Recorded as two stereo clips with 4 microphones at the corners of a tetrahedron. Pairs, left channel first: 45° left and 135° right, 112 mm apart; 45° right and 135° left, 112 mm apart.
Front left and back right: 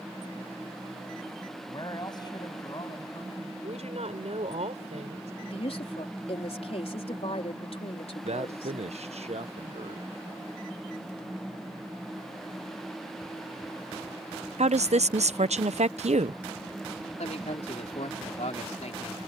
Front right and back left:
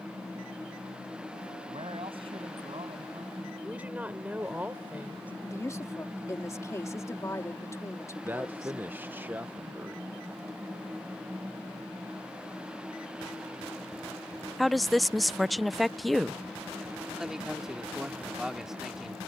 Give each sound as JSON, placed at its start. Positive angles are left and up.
{"t": 1.7, "sound": "a man speaking", "azimuth_deg": 100}
{"t": 3.6, "sound": "a woman speaking", "azimuth_deg": -150}
{"t": 5.5, "sound": "a woman speaking", "azimuth_deg": 20}
{"t": 8.2, "sound": "a man speaking", "azimuth_deg": -155}
{"t": 14.6, "sound": "a woman speaking", "azimuth_deg": -135}
{"t": 17.2, "sound": "a man speaking", "azimuth_deg": 50}